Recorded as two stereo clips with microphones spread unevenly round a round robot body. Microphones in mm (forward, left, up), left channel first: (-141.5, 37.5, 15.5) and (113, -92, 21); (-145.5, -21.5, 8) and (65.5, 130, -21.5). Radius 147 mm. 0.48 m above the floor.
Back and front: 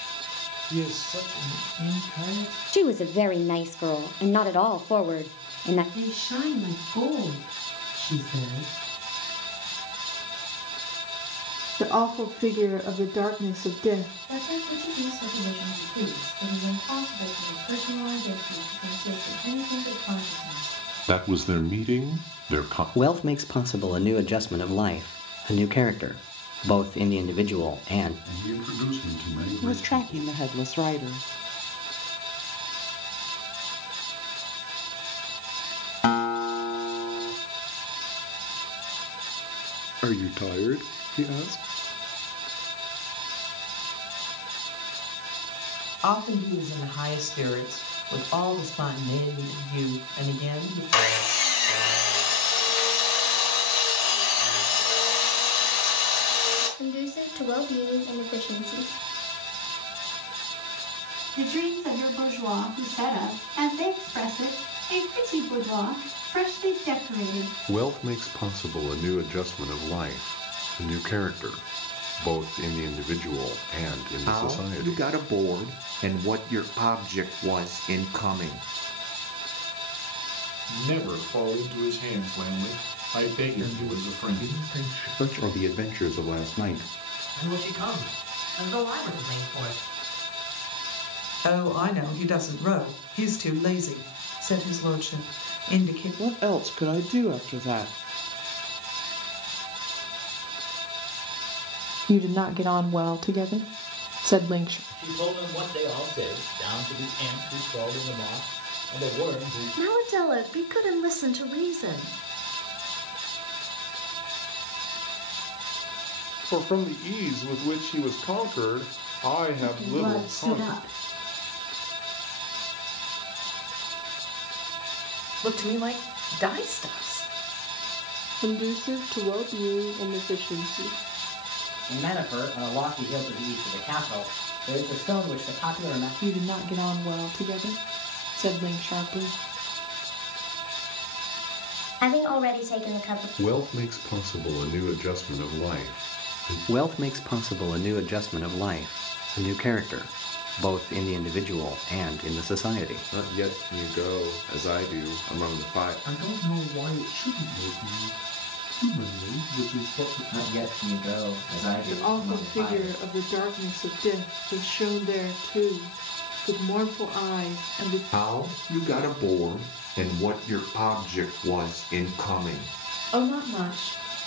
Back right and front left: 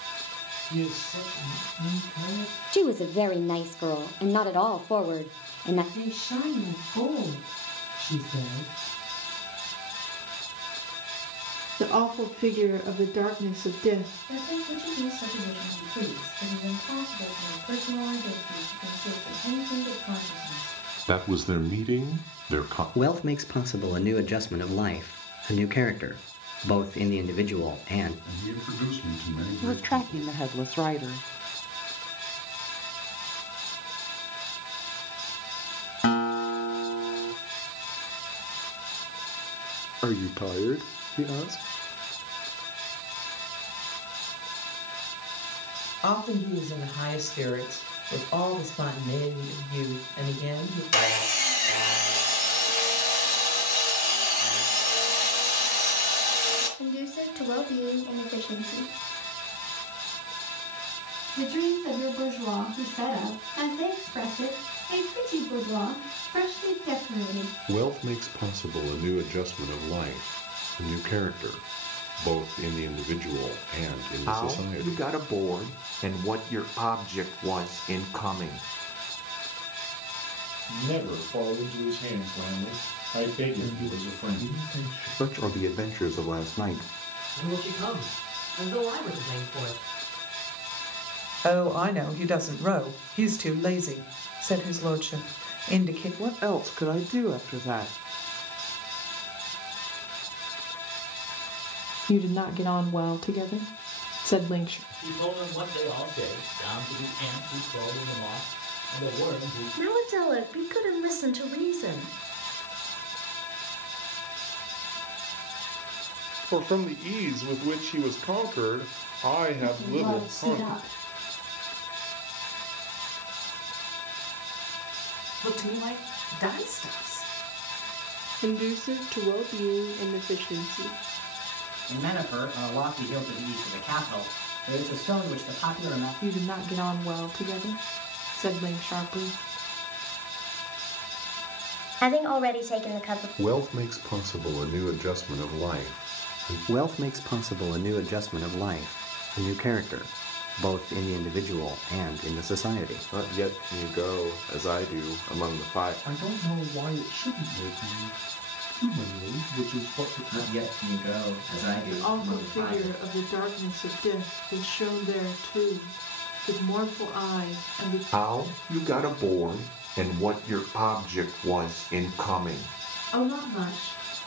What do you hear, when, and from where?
0.7 s a man speaking: 110° right, 1.6 m; by 2.6 s 95° right, 4 m
2.7 s a woman speaking: 160° left, 0.7 m
5.9 s a woman speaking: 70° right, 4 m
11.8 s a woman speaking: 45° left, 1.0 m
14.3 s a woman speaking: 20° right, 2.5 m
21.1 s a man speaking: 20° left, 0.7 m
22.9 s a man speaking: 160° right, 0.7 m
28.2 s a man speaking: straight behind, 3 m
29.6 s a woman speaking: 125° left, 0.7 m
36.0 s a guitar: 170° left, 2.0 m
40.0 s a man speaking: 135° left, 0.9 m
46.0 s a woman speaking: 165° left, 3 m
50.9 s sawing: 155° left, 4 m
56.8 s a woman speaking: 165° right, 2.5 m
61.4 s a woman speaking: 40° right, 5 m
67.7 s a man speaking: 70° left, 1.0 m
74.3 s a man speaking: 45° right, 0.8 m
80.7 s a man speaking: 30° right, 2.5 m
83.6 s a man speaking: 70° right, 1.8 m
85.2 s a man speaking: 140° left, 1.3 m
87.4 s a man speaking: 40° right, 5.5 m
91.4 s a woman speaking: 120° left, 2 m
96.2 s a woman speaking: 5° right, 0.8 m
102.1 s a woman speaking: 85° right, 0.7 m
104.9 s a man speaking: 90° right, 5.5 m
109.8 s a woman speaking: 5° left, 1.3 m
116.5 s a man speaking: 85° left, 1.2 m
119.6 s a woman speaking: 70° right, 4 m
125.4 s a woman speaking: 115° right, 2.5 m
128.4 s a woman speaking: 40° left, 0.9 m
131.9 s a man speaking: 65° left, 2 m
136.2 s a woman speaking: 40° right, 1.1 m
142.0 s a woman speaking: 125° left, 2 m
143.4 s a man speaking: 105° left, 1.9 m
146.7 s a man speaking: 75° left, 0.8 m
153.1 s a man speaking: 130° left, 1.1 m
156.1 s a man speaking: 105° left, 2.5 m
160.3 s a man speaking: 85° left, 4 m
161.9 s a woman speaking: 160° right, 1.2 m
168.1 s a man speaking: 110° left, 1.5 m
173.1 s a woman speaking: 100° right, 2.5 m